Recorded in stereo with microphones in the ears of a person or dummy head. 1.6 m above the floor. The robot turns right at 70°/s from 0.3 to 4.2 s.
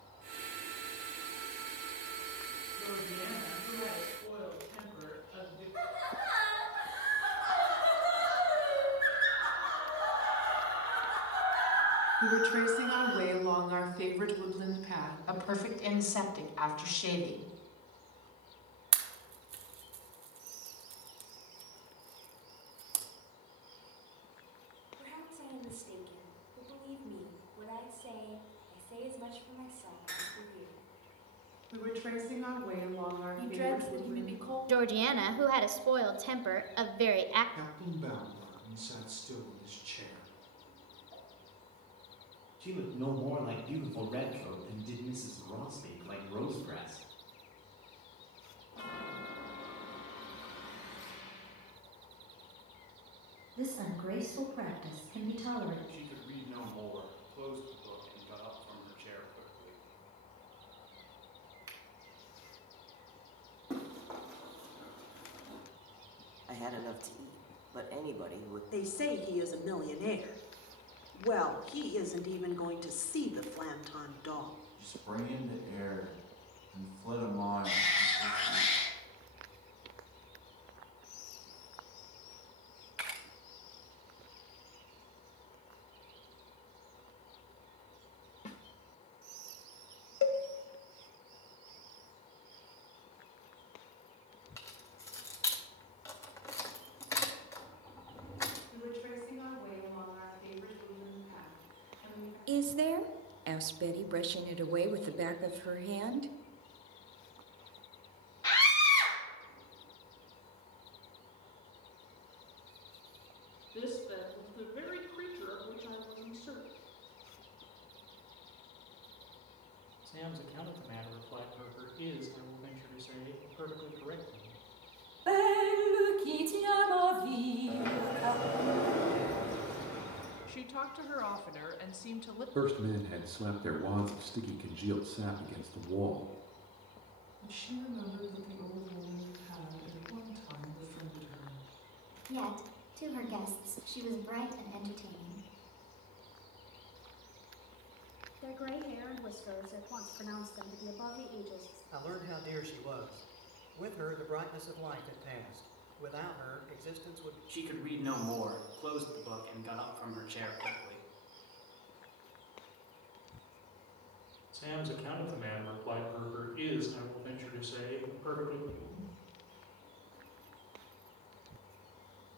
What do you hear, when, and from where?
2.8 s a woman speaking: 140° right, 4.5 m; by 5.6 s 40° right, 4.5 m
5.7 s laughter: 20° right (ahead or behind), 4.5 m
12.2 s a woman speaking: 50° right (ahead or behind), 2.0 m
15.3 s a woman speaking: 75° left (ahead or behind), 1.7 m
18.9 s a pop: 35° right (ahead or behind), 0.9 m
25.0 s a woman speaking: 35° right (ahead or behind), 2 m
30.1 s a clink: 20° left (ahead or behind), 3 m
31.7 s a woman speaking: 10° right (ahead or behind), 1.7 m
33.4 s a woman speaking: 45° right (ahead or behind), 2 m
34.7 s a woman speaking: 85° right, 0.5 m
37.5 s a man speaking: 35° right (ahead or behind), 1.9 m
41.1 s a pop: 55° left (ahead or behind), 2 m
42.6 s a man speaking: centre (ahead or behind), 2 m
48.7 s a chime: 50° left (ahead or behind), 2.5 m
53.6 s a woman speaking: 45° right (ahead or behind), 1.6 m
55.9 s a man speaking: 35° right (ahead or behind), 2 m
61.7 s a finger snap: 20° right (ahead or behind), 1.7 m
63.7 s running footsteps: centre (ahead or behind), 4.5 m; by 65.6 s 5° left (ahead or behind), 3 m
66.5 s a man speaking: 15° right (ahead or behind), 1.2 m
68.7 s a woman speaking: 70° left (ahead or behind), 1.2 m
74.8 s a man speaking: 35° right (ahead or behind), 4.5 m
77.6 s a shout: 35° left (ahead or behind), 2 m
83.0 s a camera shutter: centre (ahead or behind), 0.8 m
88.5 s a snare drum: 35° left (ahead or behind), 0.7 m
90.2 s a cowbell: 80° left, 0.9 m
94.6 s keys jangling: 20° left (ahead or behind), 0.7 m
98.7 s a woman speaking: 45° left (ahead or behind), 4 m
102.5 s a woman speaking: 60° right (ahead or behind), 0.8 m
108.4 s a scream: 25° left (ahead or behind), 2.5 m
113.7 s a woman speaking: 35° left (ahead or behind), 3.5 m
120.0 s a man speaking: 25° left (ahead or behind), 2 m
125.3 s dripping: 25° right (ahead or behind), 0.6 m
127.7 s a sliding door: 15° left (ahead or behind), 2.0 m
130.5 s a woman speaking: 65° left (ahead or behind), 0.8 m
132.6 s a man speaking: 25° right (ahead or behind), 1.0 m
137.4 s a woman speaking: 40° right (ahead or behind), 5 m
142.3 s a woman speaking: 15° right (ahead or behind), 2 m
148.4 s a woman speaking: 70° left (ahead or behind), 1.1 m
151.9 s a man speaking: 50° right (ahead or behind), 0.7 m
157.5 s a man speaking: 25° right (ahead or behind), 1.8 m
160.4 s a bird: 10° left (ahead or behind), 1.7 m
164.5 s a man speaking: 20° left (ahead or behind), 4 m
168.7 s a splash: 30° left (ahead or behind), 0.9 m